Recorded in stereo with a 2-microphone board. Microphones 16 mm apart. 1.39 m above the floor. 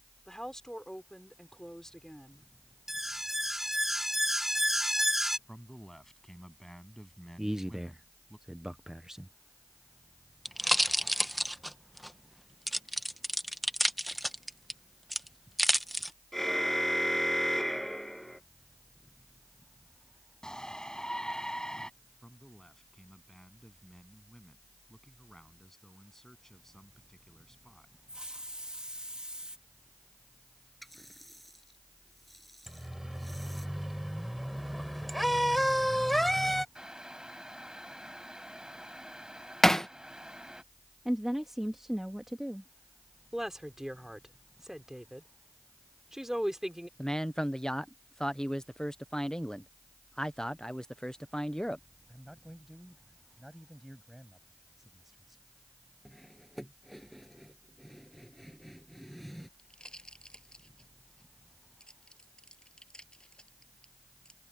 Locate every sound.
0.3 s a woman speaking: 35° left (ahead or behind)
2.9 s an alarm: 20° right (ahead or behind)
5.5 s a man speaking: 25° left (ahead or behind)
7.4 s a man speaking: 35° right (ahead or behind)
10.4 s a pop: centre (ahead or behind)
16.3 s a car horn: 15° left (ahead or behind)
20.4 s a shout: 50° left (ahead or behind)
22.2 s a man speaking: 25° left (ahead or behind)
28.1 s a hiss: 80° right
30.8 s a running tap: 5° left (ahead or behind)
32.7 s a siren: 25° right (ahead or behind); by 36.6 s 15° left (ahead or behind)
36.8 s boiling: 45° right (ahead or behind)
39.6 s hammering: 30° left (ahead or behind)
41.0 s a woman speaking: 25° right (ahead or behind)
43.3 s a woman speaking: 30° right (ahead or behind)
47.0 s a man speaking: 45° left (ahead or behind)
52.1 s a man speaking: 15° right (ahead or behind)
56.0 s cutlery clinking: 5° left (ahead or behind)
59.6 s a pop: 80° left